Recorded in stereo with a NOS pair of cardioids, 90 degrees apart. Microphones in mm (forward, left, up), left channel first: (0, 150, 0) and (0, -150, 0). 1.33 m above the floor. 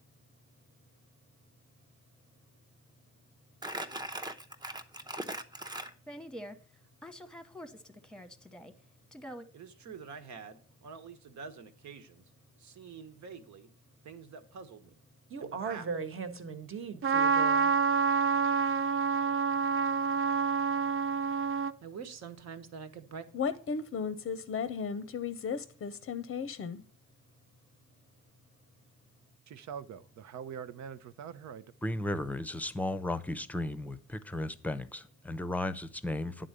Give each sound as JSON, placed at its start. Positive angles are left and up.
{"t": 3.6, "sound": "crumpling", "azimuth_deg": -15, "distance_m": 0.8}
{"t": 6.1, "sound": "a woman speaking", "azimuth_deg": 5, "distance_m": 1.1}
{"t": 9.5, "sound": "a man speaking", "azimuth_deg": -70, "distance_m": 1.3}
{"t": 15.3, "sound": "a woman speaking", "azimuth_deg": -45, "distance_m": 1.3}
{"t": 17.0, "sound": "a trumpet", "azimuth_deg": -45, "distance_m": 0.5}
{"t": 21.8, "sound": "a woman speaking", "azimuth_deg": -60, "distance_m": 1.2}
{"t": 23.3, "sound": "a woman speaking", "azimuth_deg": 45, "distance_m": 0.6}
{"t": 29.5, "sound": "a man speaking", "azimuth_deg": -65, "distance_m": 0.7}
{"t": 31.8, "sound": "a man speaking", "azimuth_deg": 5, "distance_m": 0.7}